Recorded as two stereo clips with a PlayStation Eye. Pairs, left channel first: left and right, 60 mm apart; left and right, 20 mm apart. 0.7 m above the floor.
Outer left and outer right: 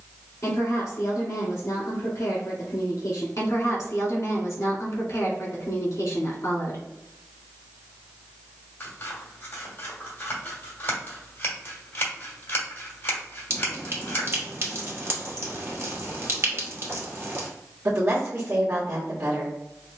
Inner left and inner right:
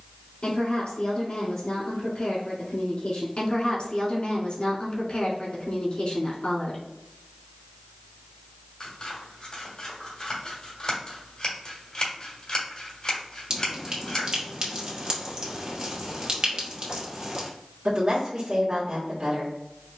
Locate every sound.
0.4 s a woman speaking: 65° left (ahead or behind), 1.8 m
3.4 s a woman speaking: 60° left (ahead or behind), 1.8 m
8.8 s scissors: 40° left (ahead or behind), 1.8 m
13.5 s dripping: 40° right (ahead or behind), 1.2 m
17.9 s a woman speaking: 50° right (ahead or behind), 1.4 m